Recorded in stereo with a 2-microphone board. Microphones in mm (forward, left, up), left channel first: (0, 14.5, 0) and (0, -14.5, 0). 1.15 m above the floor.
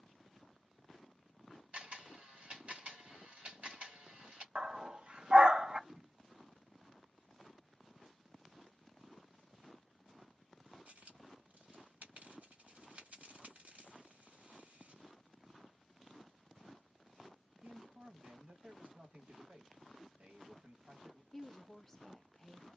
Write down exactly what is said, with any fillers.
He informed them that there was nothing to debate. They were confronted. He was a horseback painter.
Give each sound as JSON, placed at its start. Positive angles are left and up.
{"t": 1.7, "sound": "a camera shutter", "side_deg": -45, "distance_m": 1.5}
{"t": 4.5, "sound": "a dog barking", "side_deg": -45, "distance_m": 0.6}
{"t": 5.9, "sound": "an explosion", "side_deg": -25, "distance_m": 0.8}
{"t": 10.9, "sound": "a dropped coin", "side_deg": -55, "distance_m": 1.4}
{"t": 17.6, "sound": "a man speaking", "side_deg": -60, "distance_m": 1.3}
{"t": 21.3, "sound": "a woman speaking", "side_deg": 15, "distance_m": 0.6}